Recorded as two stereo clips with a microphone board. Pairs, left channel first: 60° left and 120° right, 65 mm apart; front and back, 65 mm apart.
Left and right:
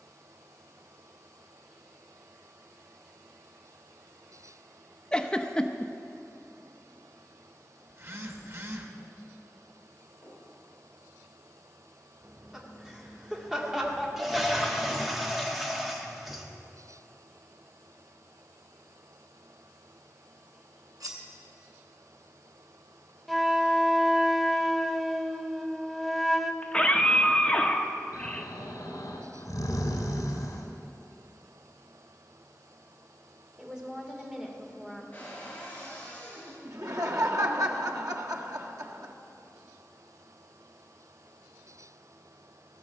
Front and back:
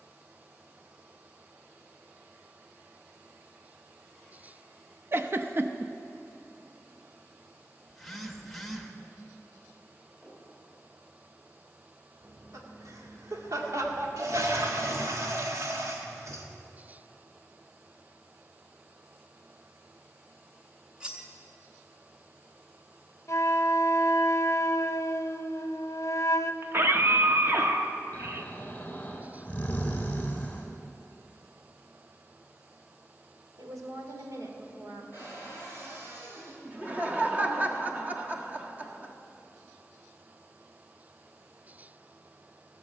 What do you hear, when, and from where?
5.1 s a giggle: 135° left, 0.6 m
7.9 s a phone buzzing: 90° right, 1.1 m
10.2 s a gunshot: 95° left, 5.5 m
12.2 s laughter: 160° left, 1.9 m
14.2 s a toilet flushing: 155° left, 1.4 m
21.0 s cutlery clinking: 105° right, 1.6 m
23.3 s a flute: 30° right, 0.6 m
26.6 s a scream: 135° left, 1.2 m
28.1 s snoring: 65° left, 1.9 m
33.6 s a woman speaking: 160° left, 2 m
35.1 s a cupboard door: 130° left, 3.5 m
36.6 s laughter: 120° right, 1.3 m